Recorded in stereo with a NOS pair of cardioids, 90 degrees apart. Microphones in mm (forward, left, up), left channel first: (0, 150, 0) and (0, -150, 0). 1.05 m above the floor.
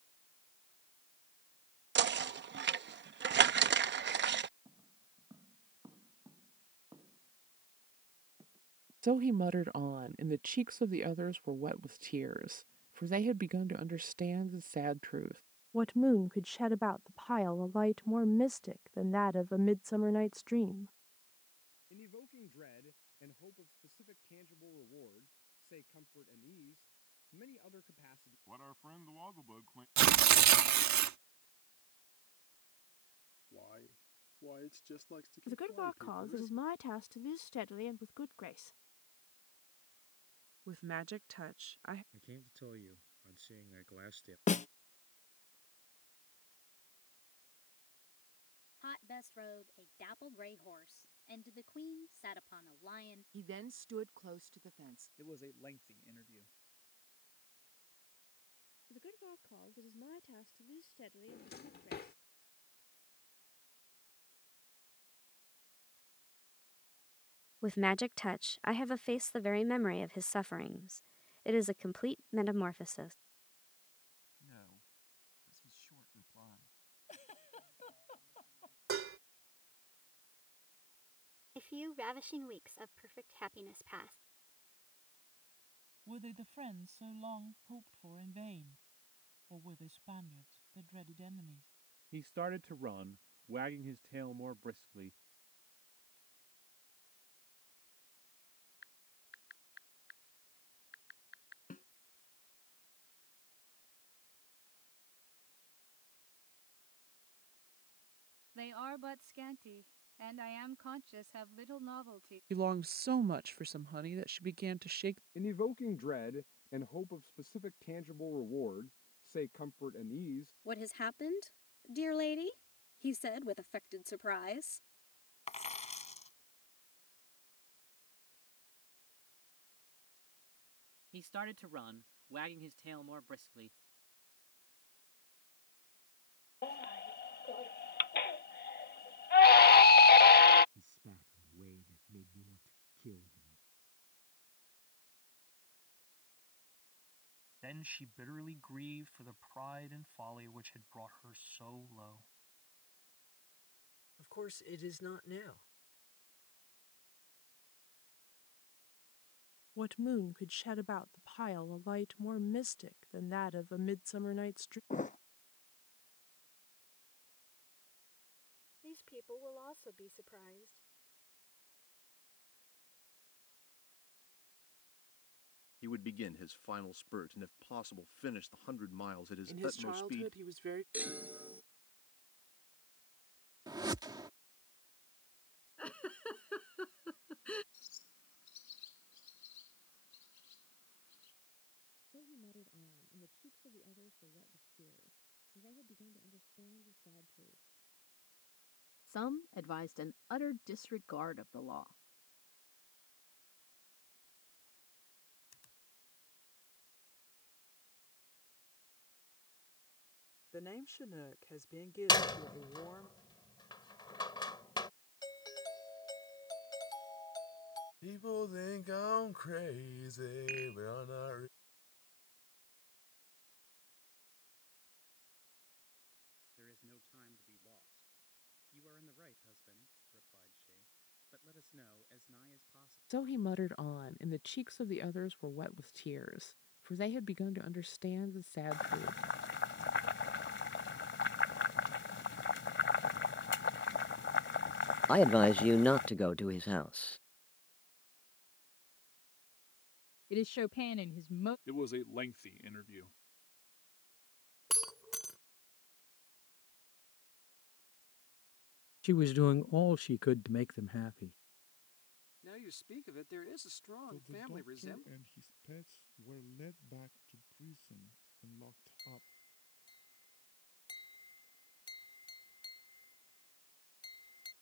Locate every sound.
1.9 s knocking: 40° right
4.7 s footsteps: 15° right
9.0 s a woman speaking: 30° right
15.7 s a woman speaking: straight ahead
21.9 s a man speaking: 60° left
28.5 s a man speaking: 5° right
30.0 s tearing paper: 70° right
33.5 s a man speaking: 40° left
35.5 s a woman speaking: 65° left
40.7 s a woman speaking: 50° right
42.1 s a man speaking: 40° right
44.5 s a snare drum: 25° left
48.8 s a woman speaking: 30° left
53.3 s a woman speaking: 45° right
55.2 s a man speaking: 10° left
58.9 s a woman speaking: 45° left
61.3 s a drawer: 35° left
67.6 s a woman speaking: straight ahead
74.4 s a woman speaking: 60° left
77.1 s a giggle: 25° left
78.9 s dishes clattering: 45° right
81.5 s a woman speaking: 5° right
86.1 s a woman speaking: 20° right
92.1 s a man speaking: 35° right
98.8 s typing on a keyboard: 35° left
101.7 s a snare drum: 25° left
108.5 s a woman speaking: 65° right
112.5 s a woman speaking: 35° right
115.3 s a man speaking: 30° left
120.7 s a woman speaking: 30° left
125.5 s a dropped coin: 20° left
131.1 s a man speaking: 60° right
136.6 s a baby crying: 35° left
140.8 s a man speaking: 40° right
147.6 s a man speaking: 5° right
154.2 s a man speaking: 45° left
159.8 s a woman speaking: 50° left
164.9 s a thud: 25° left
168.8 s a woman speaking: 5° left
175.8 s a man speaking: 50° left
179.5 s a woman speaking: 45° right
180.9 s a chime: 5° right
183.7 s a whoosh: 15° right
185.8 s a giggle: 5° left
187.7 s a bird: 70° left
192.1 s a woman speaking: 20° left
199.1 s a woman speaking: 60° left
205.5 s a finger snap: 60° left
210.5 s a woman speaking: 10° left
212.1 s a door slam: 15° left
215.2 s a doorbell: 15° left
218.0 s singing: 45° left
220.5 s dishes clattering: 30° right
226.6 s a man speaking: 5° right
233.1 s a woman speaking: 40° left
238.7 s boiling: 40° left
245.1 s a man speaking: 5° left
250.3 s a woman speaking: 60° left
251.7 s a man speaking: 30° left
254.7 s breaking glass: straight ahead
259.0 s a man speaking: 55° left
262.4 s a man speaking: 55° left
264.1 s a man speaking: 50° left
269.0 s a clink: 15° left